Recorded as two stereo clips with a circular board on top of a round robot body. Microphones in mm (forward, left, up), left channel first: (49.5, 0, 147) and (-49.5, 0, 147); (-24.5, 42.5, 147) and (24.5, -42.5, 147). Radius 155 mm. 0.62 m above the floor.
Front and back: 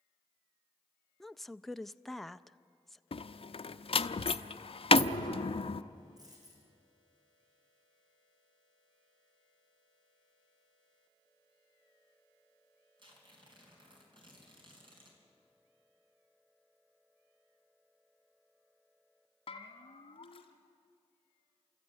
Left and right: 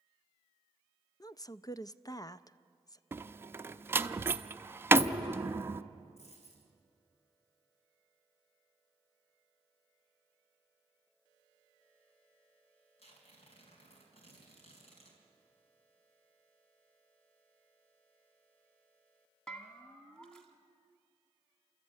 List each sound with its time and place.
1.2 s a woman speaking: 90° left, 0.6 m
3.1 s a door slam: 5° left, 0.7 m
6.2 s a dropped coin: 125° left, 4 m
13.0 s tearing paper: 140° left, 4.5 m
19.5 s a bell: 40° left, 1.6 m